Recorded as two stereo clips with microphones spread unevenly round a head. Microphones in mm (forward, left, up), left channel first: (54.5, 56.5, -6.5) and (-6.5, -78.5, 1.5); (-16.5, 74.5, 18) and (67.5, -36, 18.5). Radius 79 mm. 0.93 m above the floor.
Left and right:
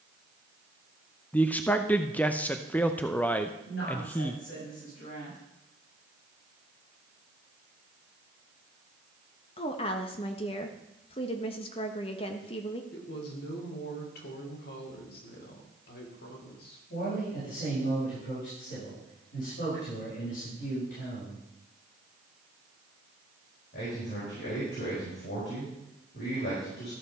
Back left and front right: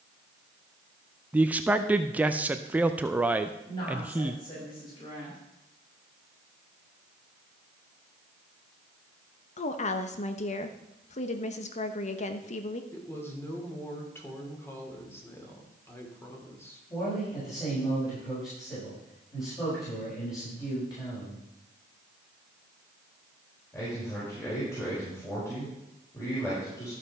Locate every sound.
1.3 s a man speaking: 10° left, 0.6 m
3.7 s a woman speaking: 65° left, 6.5 m
9.6 s a woman speaking: 110° left, 1.1 m
12.9 s a woman speaking: 50° left, 3 m
16.9 s a man speaking: 65° left, 6.5 m
23.7 s a man speaking: 60° left, 5 m